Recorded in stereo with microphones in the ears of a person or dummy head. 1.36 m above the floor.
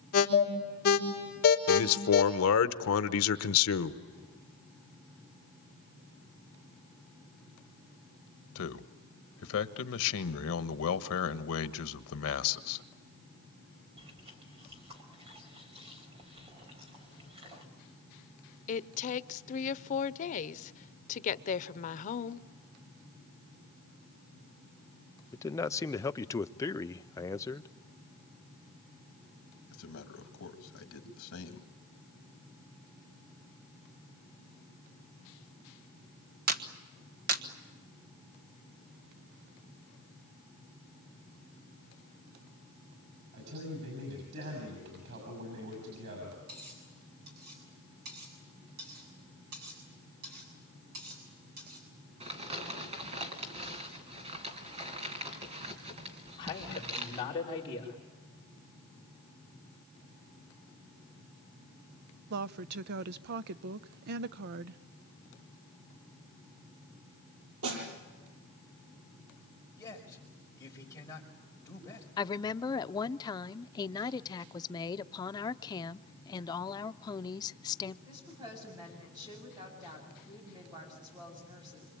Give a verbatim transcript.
In this form, large quantities are consumed. Two, effective machinery on the welfare and wages of the masses. It takes three or four days to get there from my home. It did not seem to help you to a theory, I answered. As a matter of course, I did the same. I tell you, they made a damn good couple when they were together. I have not an idea. Lawford took out his pocketbook and a card. Yes, if he cannot do better. I remember at one time a night attack was made upon our camp and all our ponies stamped. This proposed amendment should without doubt include midwives as well as nurses.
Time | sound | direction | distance
0.1 | an alarm | 55° left (ahead or behind) | 3 m
1.7 | a man speaking | 85° left | 1.0 m
8.6 | a man speaking | 80° left | 1.2 m
14.0 | chewing | 30° right (ahead or behind) | 3.5 m
18.7 | a woman speaking | 40° left (ahead or behind) | 0.7 m
25.3 | a man speaking | 15° left (ahead or behind) | 0.6 m
29.7 | a man speaking | 70° left (ahead or behind) | 2.5 m
36.5 | a clap | 55° right (ahead or behind) | 1.3 m
43.3 | a man speaking | 65° right (ahead or behind) | 7 m
46.5 | cutlery clinking | 50° right (ahead or behind) | 6.5 m
52.2 | crumpling | 30° right (ahead or behind) | 2.5 m
56.4 | a man speaking | 25° left (ahead or behind) | 4 m
62.3 | a woman speaking | 55° right (ahead or behind) | 0.6 m
67.6 | a snare drum | 80° right | 10 m
69.8 | a man speaking | 20° left (ahead or behind) | 5 m
72.2 | a woman speaking | 25° left (ahead or behind) | 0.5 m
78.0 | a woman speaking | 20° right (ahead or behind) | 7.5 m